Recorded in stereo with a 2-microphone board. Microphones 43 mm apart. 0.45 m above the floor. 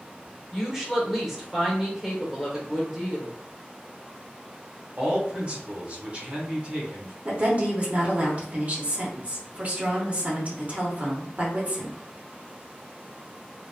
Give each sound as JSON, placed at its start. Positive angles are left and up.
{"t": 0.5, "sound": "a woman speaking", "side_deg": -5, "distance_m": 1.2}
{"t": 5.0, "sound": "a man speaking", "side_deg": -30, "distance_m": 1.7}
{"t": 7.2, "sound": "a woman speaking", "side_deg": -35, "distance_m": 1.0}